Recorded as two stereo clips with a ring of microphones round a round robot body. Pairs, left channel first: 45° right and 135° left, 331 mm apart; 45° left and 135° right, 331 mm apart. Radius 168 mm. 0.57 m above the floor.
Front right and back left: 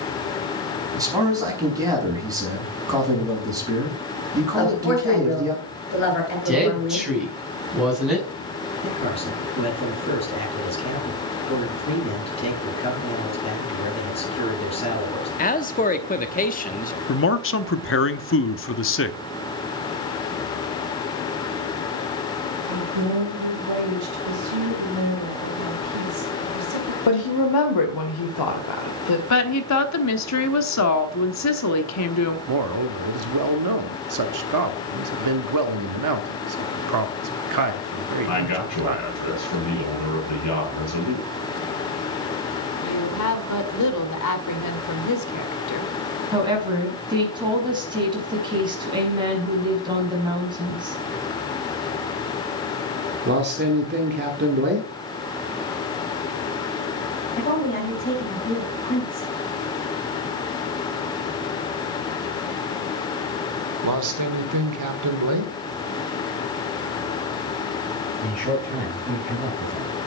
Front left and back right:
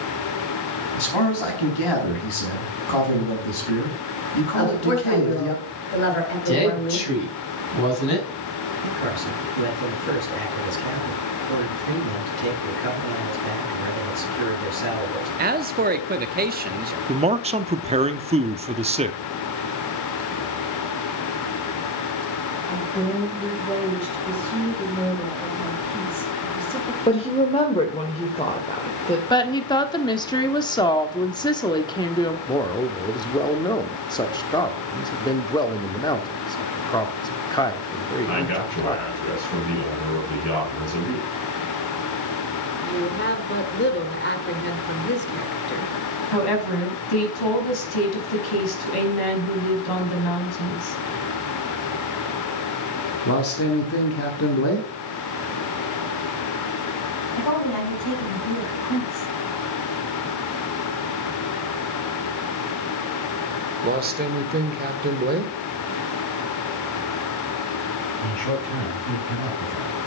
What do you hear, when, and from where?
0.9 s a man speaking: 55° left, 5 m
4.5 s a woman speaking: straight ahead, 7 m
6.5 s a woman speaking: 45° left, 5.5 m
8.8 s a man speaking: 30° left, 6.5 m
15.4 s a man speaking: 95° right, 1.1 m
17.1 s a man speaking: 70° right, 0.8 m
22.7 s a woman speaking: 130° left, 3 m
27.1 s a woman speaking: 30° right, 1.6 m
29.3 s a woman speaking: 30° right, 1.1 m
32.5 s a man speaking: 120° left, 1.0 m
38.3 s a man speaking: 10° right, 6.5 m
42.8 s a woman speaking: 10° right, 1.9 m
46.3 s a woman speaking: 60° left, 5 m
53.2 s a man speaking: 80° left, 1.8 m
57.4 s a woman speaking: 25° left, 4 m
63.8 s a man speaking: 165° left, 1.6 m
68.2 s a man speaking: 20° left, 5.5 m